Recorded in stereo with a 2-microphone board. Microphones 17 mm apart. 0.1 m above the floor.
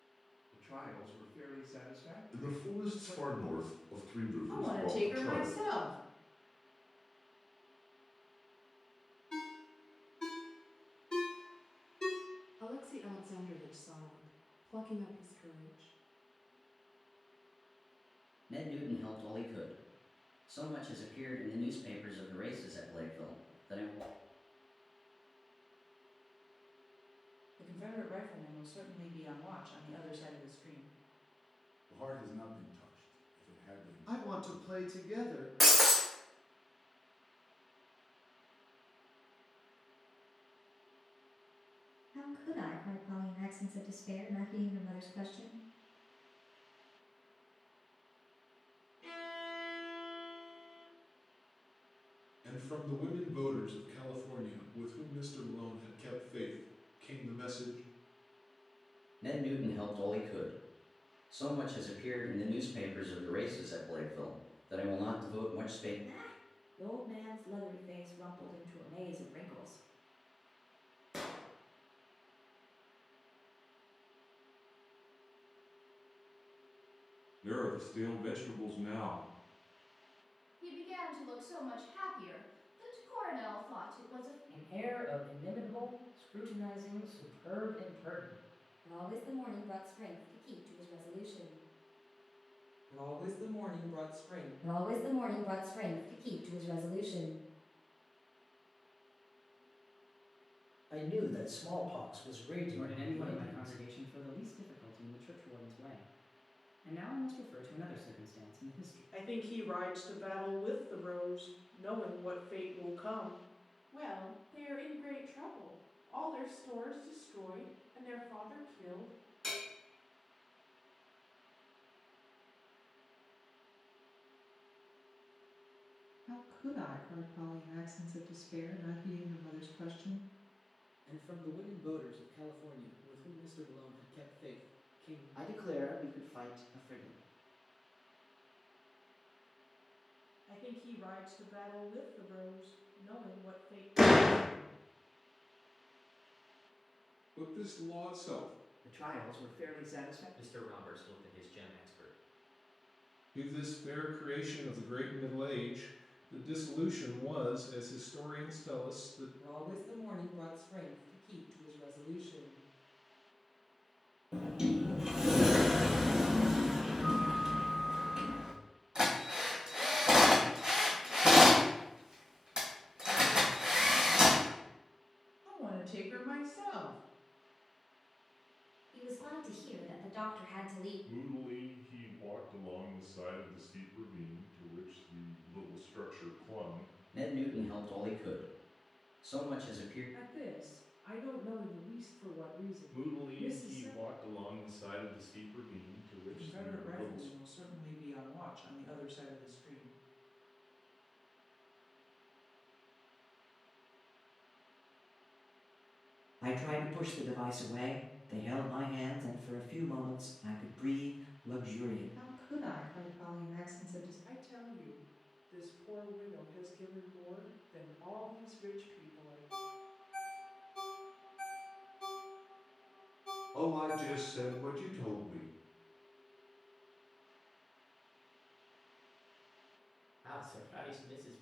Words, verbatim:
The trials were fairly satisfactory. In the forests far north of Three Rivers, I want to take her tribe. myself. Alexei Alexandrovich sighed, plucking up his courage. Ned Newton helped all he could. So much has appeared in the newspapers of the races at Blakeville that I... The Confederate rifleman will certainly be on watch on the other side of the stream. The heart has not been touched. If it had been... I want to play together. How could I? cried Polly in accents of despair, not heeding her mother's question. And from the women voters of California with whom Mister Malone had kept faith came the message. Ned Newton helped all he could. So much has appeared in the newspapers of the races at Blakeville that I will not devote much space. The old man's leathery face rumpled into a maze of wrinkles. There are the stale vegetables now. He began to look so much happier that Coronel thought it was a... an air of inimitable, scrutinizing, superb impertinence. And always the morning brought strength to keep to his resolution. And always the morning brought strength. And always the morning brought strength to keep to his resolution. I knew that smallpox was raging. Nor did anyone in my congregation feel the least difficulty in the churchwarden's way. And now I must refer to another circumstance in history. I think he rides to battle with the Rose, knowing what fate will come. Well, they are in great trouble. All their stores destroyed, and their father killed. How could I? cried Polly in accents of despair, not heeding her mother's question. And from the women voters of California with whom Mister Malone had kept faith, came, I declare we could fight a freedom. I think he rides to battle with the Rose, knowing what fate will. But this law itself. The trials were fairly satisfactory. Mister Roberts looked at his gem expert. If this fair creation of the Great Middle Age, the dissolution was, as historians tell us, that always the morning brought strength to keep to his resolution. I want to take her myself. He was glad to hear that the doctor had to leave. Moodily, he walked along the side of the steep ravine to which the little structure clung. Ned Newton helped all he could. So much has appeared. At this, I don't know in the least for what reason. Moodily, he walked along the side of the steep ravine to which the Confederate riflemen will certainly be on watch on the other side of the stream. I tried to push the device away. They held my hands, and for a few moments I could breathe luxuriantly. How could I? cried Polly in accents of despair. I tell you, this poor widow has given more than all these rich people are. Oh, I just said what you told me. Ah, surprised Missus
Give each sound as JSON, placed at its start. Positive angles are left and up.
{"t": 0.5, "sound": "a man speaking", "side_deg": 15, "distance_m": 1.8}
{"t": 2.3, "sound": "a man speaking", "side_deg": 15, "distance_m": 1.2}
{"t": 4.5, "sound": "a woman speaking", "side_deg": -10, "distance_m": 1.1}
{"t": 9.3, "sound": "a ringtone", "side_deg": 40, "distance_m": 1.0}
{"t": 12.6, "sound": "a woman speaking", "side_deg": 0, "distance_m": 1.4}
{"t": 18.5, "sound": "a man speaking", "side_deg": 5, "distance_m": 1.1}
{"t": 24.0, "sound": "a whoosh", "side_deg": 15, "distance_m": 1.3}
{"t": 27.6, "sound": "a woman speaking", "side_deg": -35, "distance_m": 1.7}
{"t": 31.9, "sound": "a man speaking", "side_deg": -40, "distance_m": 1.9}
{"t": 34.1, "sound": "a man speaking", "side_deg": 15, "distance_m": 1.1}
{"t": 35.6, "sound": "breaking glass", "side_deg": 0, "distance_m": 0.8}
{"t": 42.1, "sound": "a woman speaking", "side_deg": 30, "distance_m": 1.7}
{"t": 49.0, "sound": "a violin", "side_deg": -25, "distance_m": 1.2}
{"t": 52.4, "sound": "a man speaking", "side_deg": -30, "distance_m": 1.8}
{"t": 59.2, "sound": "a man speaking", "side_deg": -30, "distance_m": 1.5}
{"t": 66.0, "sound": "a woman speaking", "side_deg": 0, "distance_m": 1.6}
{"t": 71.1, "sound": "an explosion", "side_deg": -15, "distance_m": 0.7}
{"t": 77.4, "sound": "a man speaking", "side_deg": 10, "distance_m": 1.1}
{"t": 80.6, "sound": "a woman speaking", "side_deg": -30, "distance_m": 1.3}
{"t": 84.5, "sound": "a man speaking", "side_deg": 25, "distance_m": 1.9}
{"t": 88.8, "sound": "a woman speaking", "side_deg": -15, "distance_m": 1.6}
{"t": 92.9, "sound": "a woman speaking", "side_deg": 10, "distance_m": 1.6}
{"t": 94.6, "sound": "a woman speaking", "side_deg": 40, "distance_m": 1.4}
{"t": 100.9, "sound": "a man speaking", "side_deg": 0, "distance_m": 1.9}
{"t": 102.7, "sound": "a man speaking", "side_deg": 15, "distance_m": 1.2}
{"t": 109.1, "sound": "a woman speaking", "side_deg": 15, "distance_m": 1.2}
{"t": 113.9, "sound": "a woman speaking", "side_deg": -30, "distance_m": 1.9}
{"t": 119.4, "sound": "a bell", "side_deg": 20, "distance_m": 1.2}
{"t": 126.3, "sound": "a woman speaking", "side_deg": 10, "distance_m": 1.2}
{"t": 131.1, "sound": "a man speaking", "side_deg": 0, "distance_m": 1.2}
{"t": 135.3, "sound": "a man speaking", "side_deg": -20, "distance_m": 1.5}
{"t": 140.5, "sound": "a woman speaking", "side_deg": -15, "distance_m": 1.7}
{"t": 144.0, "sound": "a door slam", "side_deg": -20, "distance_m": 0.8}
{"t": 147.4, "sound": "a man speaking", "side_deg": -5, "distance_m": 1.8}
{"t": 148.8, "sound": "a man speaking", "side_deg": 30, "distance_m": 1.3}
{"t": 150.4, "sound": "a man speaking", "side_deg": 20, "distance_m": 1.4}
{"t": 153.3, "sound": "a man speaking", "side_deg": -20, "distance_m": 1.6}
{"t": 159.4, "sound": "a woman speaking", "side_deg": 40, "distance_m": 1.3}
{"t": 164.3, "sound": "a sliding door", "side_deg": -30, "distance_m": 0.8}
{"t": 168.9, "sound": "a drill", "side_deg": -40, "distance_m": 1.9}
{"t": 175.4, "sound": "a woman speaking", "side_deg": -15, "distance_m": 1.8}
{"t": 178.9, "sound": "a woman speaking", "side_deg": 20, "distance_m": 1.6}
{"t": 181.1, "sound": "a man speaking", "side_deg": -25, "distance_m": 1.3}
{"t": 187.1, "sound": "a man speaking", "side_deg": -35, "distance_m": 1.3}
{"t": 190.1, "sound": "a woman speaking", "side_deg": -10, "distance_m": 1.6}
{"t": 192.9, "sound": "a man speaking", "side_deg": 30, "distance_m": 1.3}
{"t": 196.3, "sound": "a woman speaking", "side_deg": -25, "distance_m": 1.3}
{"t": 206.4, "sound": "a man speaking", "side_deg": -20, "distance_m": 1.7}
{"t": 212.2, "sound": "a woman speaking", "side_deg": 35, "distance_m": 1.2}
{"t": 214.2, "sound": "a woman speaking", "side_deg": -25, "distance_m": 1.3}
{"t": 219.5, "sound": "a ringtone", "side_deg": 40, "distance_m": 0.7}
{"t": 223.5, "sound": "a man speaking", "side_deg": 25, "distance_m": 1.4}
{"t": 230.2, "sound": "a man speaking", "side_deg": -30, "distance_m": 1.7}